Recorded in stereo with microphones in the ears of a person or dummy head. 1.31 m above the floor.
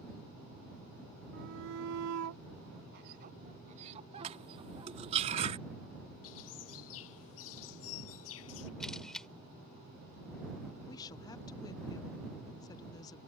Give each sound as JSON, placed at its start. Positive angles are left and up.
{"t": 1.3, "sound": "a shout", "side_deg": -55}
{"t": 4.2, "sound": "cutlery clinking", "side_deg": -35}
{"t": 6.2, "sound": "a bird", "side_deg": 80}
{"t": 8.8, "sound": "a camera shutter", "side_deg": 5}
{"t": 10.9, "sound": "a woman speaking", "side_deg": 25}